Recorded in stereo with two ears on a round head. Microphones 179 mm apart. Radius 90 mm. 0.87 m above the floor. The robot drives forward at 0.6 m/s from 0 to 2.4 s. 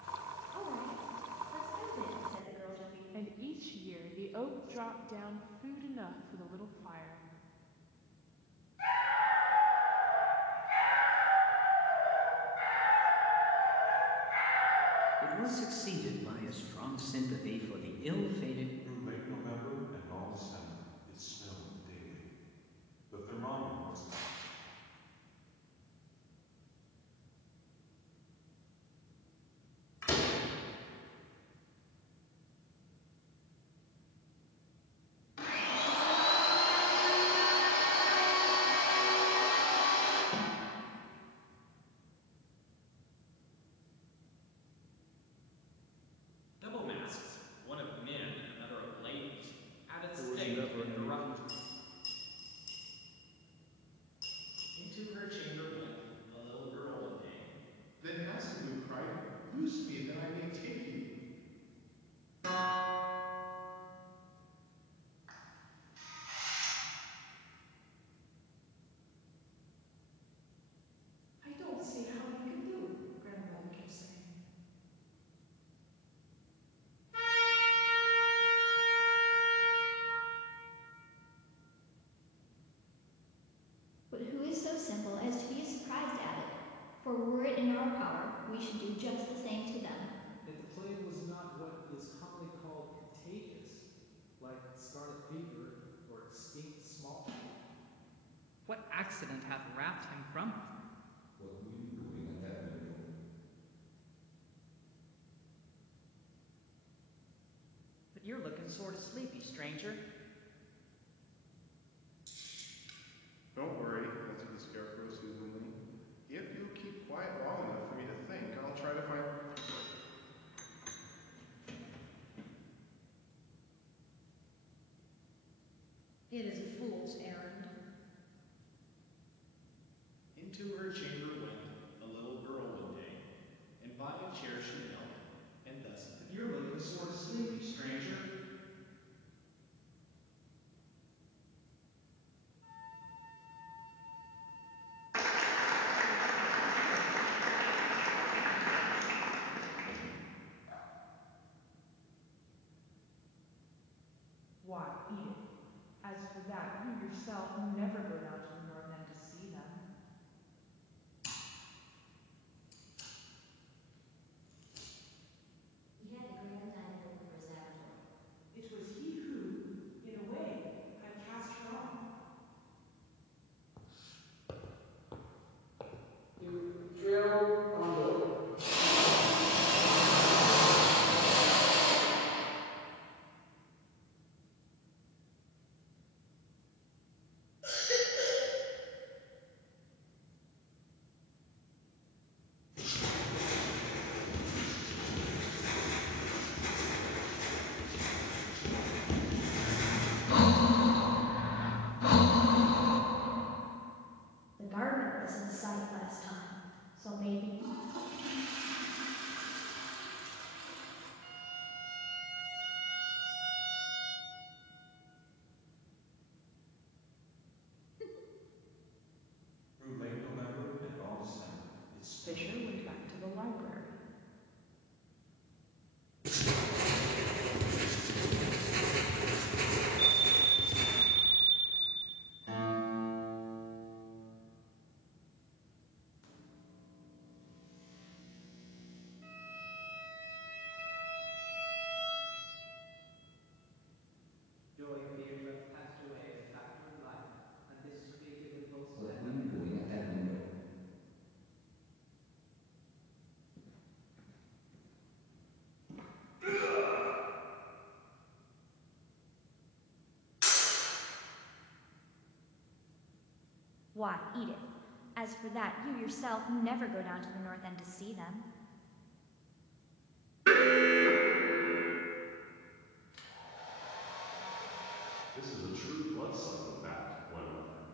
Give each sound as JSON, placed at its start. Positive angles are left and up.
{"t": 0.5, "sound": "a woman speaking", "side_deg": -15, "distance_m": 1.1}
{"t": 3.1, "sound": "a woman speaking", "side_deg": -10, "distance_m": 0.6}
{"t": 8.8, "sound": "a dog barking", "side_deg": 65, "distance_m": 3.5}
{"t": 15.2, "sound": "a man speaking", "side_deg": 5, "distance_m": 1.1}
{"t": 18.8, "sound": "a man speaking", "side_deg": 20, "distance_m": 2.0}
{"t": 24.1, "sound": "a gunshot", "side_deg": -15, "distance_m": 0.5}
{"t": 30.0, "sound": "a door slam", "side_deg": 15, "distance_m": 1.4}
{"t": 35.4, "sound": "a blender", "side_deg": 45, "distance_m": 1.6}
{"t": 40.3, "sound": "a snare drum", "side_deg": 5, "distance_m": 1.2}
{"t": 46.6, "sound": "a man speaking", "side_deg": 65, "distance_m": 1.4}
{"t": 50.2, "sound": "a man speaking", "side_deg": -10, "distance_m": 0.9}
{"t": 51.5, "sound": "a dropped coin", "side_deg": 60, "distance_m": 2.5}
{"t": 54.8, "sound": "a man speaking", "side_deg": 80, "distance_m": 3.5}
{"t": 58.0, "sound": "a man speaking", "side_deg": -65, "distance_m": 2.0}
{"t": 62.4, "sound": "a guitar", "side_deg": -40, "distance_m": 1.7}
{"t": 65.3, "sound": "a camera shutter", "side_deg": -70, "distance_m": 3.0}
{"t": 71.4, "sound": "a woman speaking", "side_deg": -60, "distance_m": 2.5}
{"t": 77.1, "sound": "a trumpet", "side_deg": 40, "distance_m": 2.5}
{"t": 84.1, "sound": "a woman speaking", "side_deg": 35, "distance_m": 0.8}
{"t": 90.5, "sound": "a man speaking", "side_deg": 35, "distance_m": 0.9}
{"t": 97.3, "sound": "a snare drum", "side_deg": -65, "distance_m": 1.4}
{"t": 98.7, "sound": "a man speaking", "side_deg": -45, "distance_m": 0.5}
{"t": 101.4, "sound": "a man speaking", "side_deg": 55, "distance_m": 3.0}
{"t": 108.2, "sound": "a man speaking", "side_deg": 10, "distance_m": 0.8}
{"t": 112.3, "sound": "a camera shutter", "side_deg": -20, "distance_m": 1.3}
{"t": 113.6, "sound": "a man speaking", "side_deg": 50, "distance_m": 1.2}
{"t": 119.3, "sound": "a bell", "side_deg": 5, "distance_m": 0.9}
{"t": 126.3, "sound": "a woman speaking", "side_deg": 45, "distance_m": 1.1}
{"t": 130.4, "sound": "a man speaking", "side_deg": 45, "distance_m": 1.5}
{"t": 136.2, "sound": "a man speaking", "side_deg": -65, "distance_m": 1.9}
{"t": 142.6, "sound": "a flute", "side_deg": 50, "distance_m": 3.5}
{"t": 145.1, "sound": "a clap", "side_deg": -15, "distance_m": 1.0}
{"t": 150.7, "sound": "dripping", "side_deg": 65, "distance_m": 2.0}
{"t": 154.6, "sound": "a woman speaking", "side_deg": 15, "distance_m": 0.9}
{"t": 161.2, "sound": "scissors", "side_deg": 75, "distance_m": 2.5}
{"t": 166.0, "sound": "a woman speaking", "side_deg": -50, "distance_m": 2.5}
{"t": 168.5, "sound": "a woman speaking", "side_deg": 50, "distance_m": 3.5}
{"t": 173.8, "sound": "footsteps", "side_deg": 20, "distance_m": 1.1}
{"t": 176.4, "sound": "a drill", "side_deg": 30, "distance_m": 3.5}
{"t": 187.6, "sound": "a baby crying", "side_deg": 10, "distance_m": 2.5}
{"t": 192.8, "sound": "writing", "side_deg": 40, "distance_m": 1.5}
{"t": 199.6, "sound": "breathing", "side_deg": 50, "distance_m": 0.5}
{"t": 204.6, "sound": "a woman speaking", "side_deg": 5, "distance_m": 1.4}
{"t": 207.6, "sound": "a toilet flushing", "side_deg": -70, "distance_m": 0.9}
{"t": 211.2, "sound": "a violin", "side_deg": -40, "distance_m": 0.6}
{"t": 218.0, "sound": "a giggle", "side_deg": 50, "distance_m": 0.7}
{"t": 219.8, "sound": "a man speaking", "side_deg": 25, "distance_m": 3.5}
{"t": 222.3, "sound": "a woman speaking", "side_deg": -10, "distance_m": 1.3}
{"t": 226.2, "sound": "writing", "side_deg": -45, "distance_m": 0.8}
{"t": 230.0, "sound": "a fire alarm", "side_deg": -20, "distance_m": 2.0}
{"t": 232.5, "sound": "a guitar", "side_deg": -45, "distance_m": 3.5}
{"t": 236.2, "sound": "a microwave", "side_deg": 75, "distance_m": 3.0}
{"t": 239.2, "sound": "a violin", "side_deg": -10, "distance_m": 0.9}
{"t": 244.8, "sound": "a man speaking", "side_deg": -75, "distance_m": 1.4}
{"t": 249.0, "sound": "a man speaking", "side_deg": -55, "distance_m": 3.5}
{"t": 253.6, "sound": "footsteps", "side_deg": 30, "distance_m": 0.9}
{"t": 256.4, "sound": "a scream", "side_deg": -35, "distance_m": 3.5}
{"t": 260.4, "sound": "breaking glass", "side_deg": 65, "distance_m": 3.0}
{"t": 263.9, "sound": "a woman speaking", "side_deg": 0, "distance_m": 0.5}
{"t": 270.5, "sound": "an alarm", "side_deg": -55, "distance_m": 0.7}
{"t": 273.1, "sound": "a hair dryer", "side_deg": 55, "distance_m": 1.5}
{"t": 275.3, "sound": "a man speaking", "side_deg": 5, "distance_m": 2.5}